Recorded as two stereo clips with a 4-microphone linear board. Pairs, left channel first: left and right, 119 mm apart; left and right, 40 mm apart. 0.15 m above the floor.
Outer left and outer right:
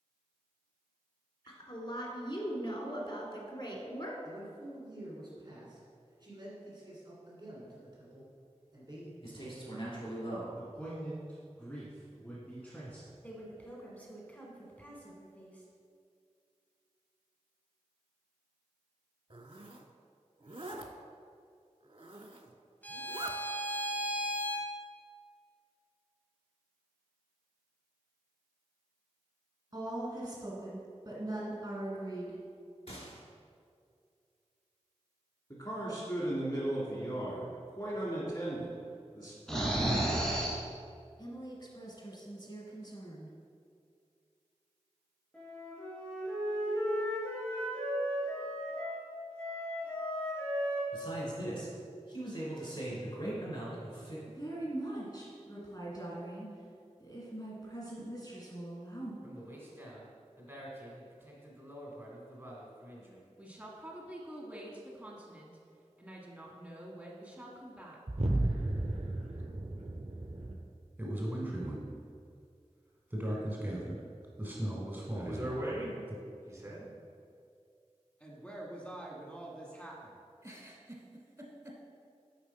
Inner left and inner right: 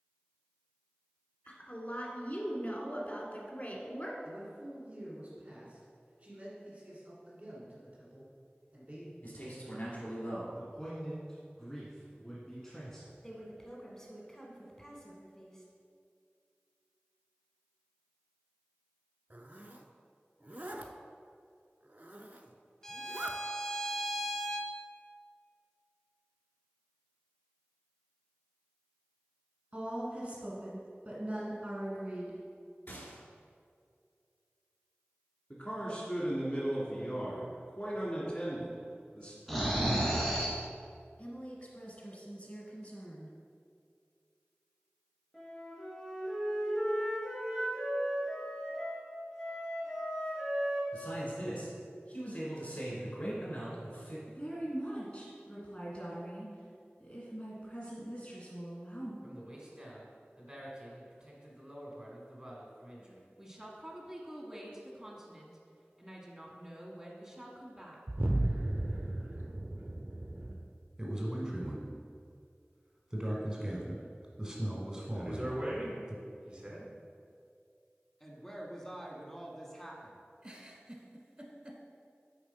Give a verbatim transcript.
A lot you know about the Great Work. When a full year was past, she led Theseus up again to the temple and bade him. His tastes were naturally low. The poignant grief would be transferred. They were the pilgrims who would come for the Passover feast. All have spoken, but none are agreed. The car stood in the middle of the yard, quite unattended. The Emily expressed her sincere concern. Besides this, he was able to save a great amount of fit. Very much, replied Dotterine, if my present mistress will allow me. From the waist down, the barricade had protected the lower part of the body from injury. We shall probably go away to the continent, and I do not know when we shall come back. It was a wintry one. The darkness gathered, the snow was falling. That is our way, he said. And where was I when all this happened?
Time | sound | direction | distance
1.5 | a woman speaking | 45° left (ahead or behind) | 1.3 m
4.2 | a man speaking | 40° right (ahead or behind) | 2 m
9.2 | a man speaking | 50° left (ahead or behind) | 2.5 m
10.6 | a man speaking | 15° left (ahead or behind) | 1.3 m
13.2 | a woman speaking | 15° left (ahead or behind) | 1.1 m
19.3 | a zipper | 50° right (ahead or behind) | 0.6 m
22.8 | a violin | 15° left (ahead or behind) | 0.8 m
29.7 | a woman speaking | 35° right (ahead or behind) | 1.6 m
32.9 | a gunshot | 60° left (ahead or behind) | 1.1 m
35.5 | a man speaking | 35° left (ahead or behind) | 1.7 m
39.5 | snoring | 5° left (ahead or behind) | 1.6 m
41.2 | a woman speaking | 40° left (ahead or behind) | 1.4 m
45.3 | a flute | 10° left (ahead or behind) | 2 m
50.9 | a man speaking | 45° left (ahead or behind) | 2.5 m
54.3 | a woman speaking | 35° left (ahead or behind) | 2.0 m
59.2 | a man speaking | 20° right (ahead or behind) | 1.6 m
63.4 | a woman speaking | 15° right (ahead or behind) | 1.1 m
68.1 | an explosion | 75° right (ahead or behind) | 0.9 m
71.0 | a man speaking | 15° right (ahead or behind) | 1.1 m
75.1 | a man speaking | 30° right (ahead or behind) | 1.6 m
78.2 | a woman speaking | 10° left (ahead or behind) | 1.2 m
80.4 | a giggle | 25° right (ahead or behind) | 0.8 m